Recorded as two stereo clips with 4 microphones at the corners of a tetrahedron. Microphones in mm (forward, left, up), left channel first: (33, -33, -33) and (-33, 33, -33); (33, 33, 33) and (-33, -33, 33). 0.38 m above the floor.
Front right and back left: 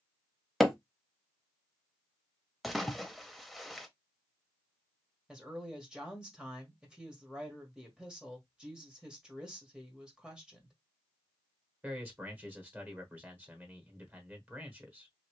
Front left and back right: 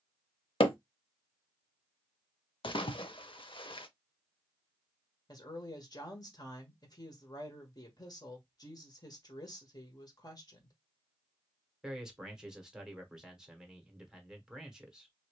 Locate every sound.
0.6 s hammering: 45° left, 0.6 m
2.6 s a splash: 45° left, 0.6 m
5.3 s a woman speaking: 60° left, 1.4 m
11.8 s a man speaking: 150° left, 1.2 m